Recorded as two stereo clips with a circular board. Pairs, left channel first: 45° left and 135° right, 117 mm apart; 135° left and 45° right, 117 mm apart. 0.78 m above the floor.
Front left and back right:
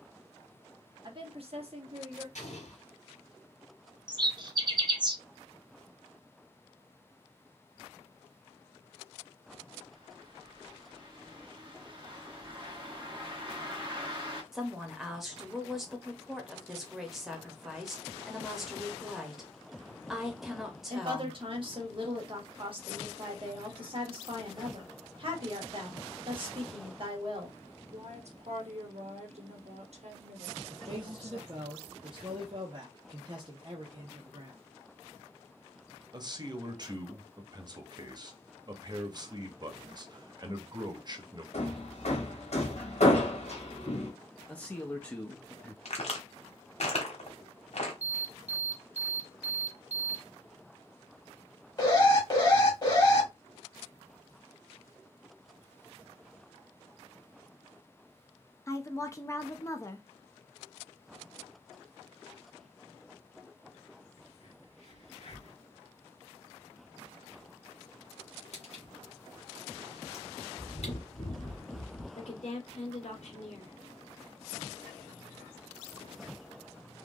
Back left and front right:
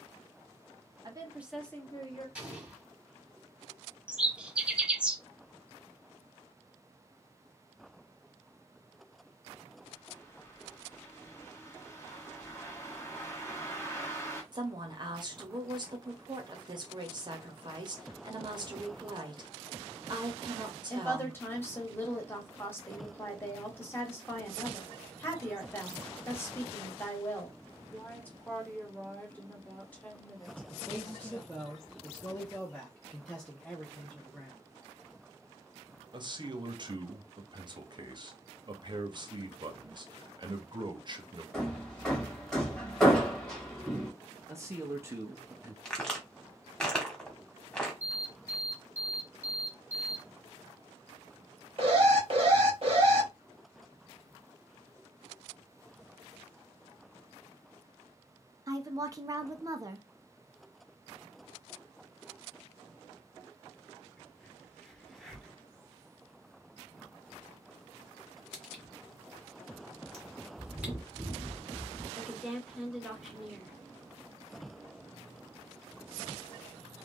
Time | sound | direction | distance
1.0 | a woman speaking | 90° right | 1.0 m
2.4 | an explosion | 35° left | 1.7 m
4.1 | a bird | 120° right | 0.7 m
9.9 | a bird | 165° right | 1.3 m
14.5 | a woman speaking | 50° right | 1.1 m
20.9 | a woman speaking | 160° right | 1.6 m
27.9 | a woman speaking | 150° right | 1.3 m
30.7 | a man speaking | 150° right | 0.8 m
36.1 | a man speaking | 90° right | 0.8 m
41.5 | hammering | 50° left | 1.6 m
44.5 | a man speaking | 15° right | 0.6 m
45.9 | a crack | 55° left | 1.2 m
48.0 | an alarm | 160° right | 1.2 m
51.8 | an alarm | 10° right | 2.0 m
58.7 | a woman speaking | 5° right | 0.6 m
64.2 | a crack | 50° left | 2 m
70.6 | chewing | 35° left | 1.6 m
72.2 | a woman speaking | 50° left | 1.9 m